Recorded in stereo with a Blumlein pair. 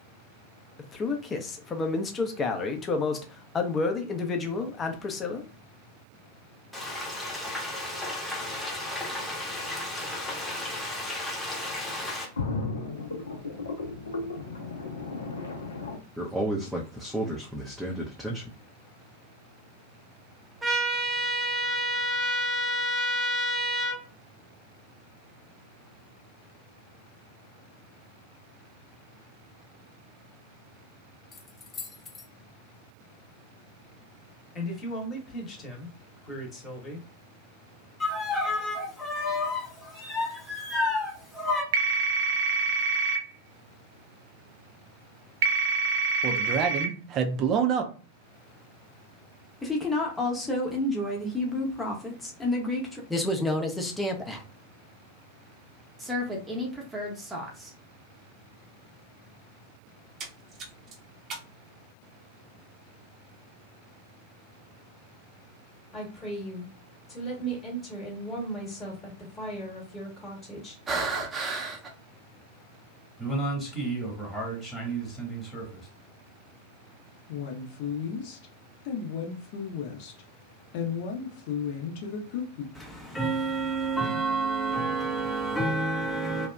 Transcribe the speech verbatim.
Threw a kiss from a minstrel's gallery to a most unworthy individual, Aunt Priscilla? You're always like the soldiers when they stand at attention. And if you only pinched him, queried Sylvie. Well, the dragon had blown up. If he cannot also enjoy the Hebrew prophets and the Greek... Tr- this was known as the Stamp Act. Serve with any preferred sauce. I pray you to let me enter and warm myself at the fire of your cottage. We went on ski over hard, shiny, descending surface. One flew east, and one flew west, and one flew into the cuckoo.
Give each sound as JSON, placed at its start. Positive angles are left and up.
{"t": 0.8, "sound": "a man speaking", "azimuth_deg": 20, "distance_m": 0.6}
{"t": 6.7, "sound": "frying", "azimuth_deg": 5, "distance_m": 0.9}
{"t": 12.4, "sound": "a splash", "azimuth_deg": 70, "distance_m": 0.6}
{"t": 16.2, "sound": "a man speaking", "azimuth_deg": 0, "distance_m": 0.6}
{"t": 20.6, "sound": "a trumpet", "azimuth_deg": -5, "distance_m": 0.7}
{"t": 31.3, "sound": "keys jangling", "azimuth_deg": 20, "distance_m": 0.6}
{"t": 34.5, "sound": "a man speaking", "azimuth_deg": 25, "distance_m": 1.1}
{"t": 38.0, "sound": "a violin", "azimuth_deg": 15, "distance_m": 1.4}
{"t": 41.7, "sound": "a phone ringing", "azimuth_deg": -55, "distance_m": 0.6}
{"t": 46.2, "sound": "a man speaking", "azimuth_deg": -30, "distance_m": 0.5}
{"t": 49.6, "sound": "a woman speaking", "azimuth_deg": 10, "distance_m": 0.9}
{"t": 53.1, "sound": "a man speaking", "azimuth_deg": 5, "distance_m": 0.6}
{"t": 56.0, "sound": "a woman speaking", "azimuth_deg": -10, "distance_m": 0.7}
{"t": 60.2, "sound": "a splash", "azimuth_deg": -30, "distance_m": 0.6}
{"t": 65.9, "sound": "a woman speaking", "azimuth_deg": 20, "distance_m": 1.1}
{"t": 70.9, "sound": "breathing", "azimuth_deg": -20, "distance_m": 0.6}
{"t": 73.2, "sound": "a man speaking", "azimuth_deg": 10, "distance_m": 1.4}
{"t": 77.3, "sound": "a woman speaking", "azimuth_deg": 45, "distance_m": 0.7}
{"t": 82.8, "sound": "ticking", "azimuth_deg": 5, "distance_m": 0.6}